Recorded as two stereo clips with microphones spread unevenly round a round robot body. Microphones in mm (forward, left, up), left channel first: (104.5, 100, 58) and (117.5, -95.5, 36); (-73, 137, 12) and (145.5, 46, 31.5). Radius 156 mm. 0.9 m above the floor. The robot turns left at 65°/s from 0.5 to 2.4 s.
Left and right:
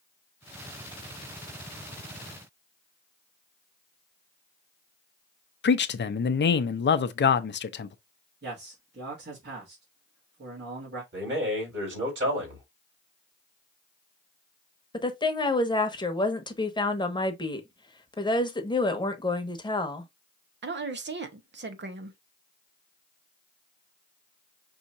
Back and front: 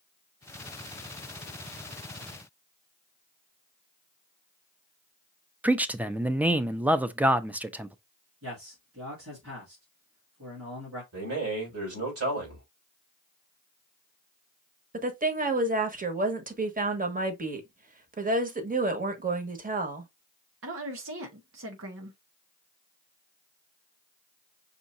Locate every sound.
5.6 s a man speaking: 65° left, 0.6 m
8.4 s a man speaking: 65° right, 2.0 m
11.1 s a man speaking: 70° right, 4 m
14.9 s a woman speaking: 25° left, 1.2 m
20.6 s a woman speaking: 65° right, 1.0 m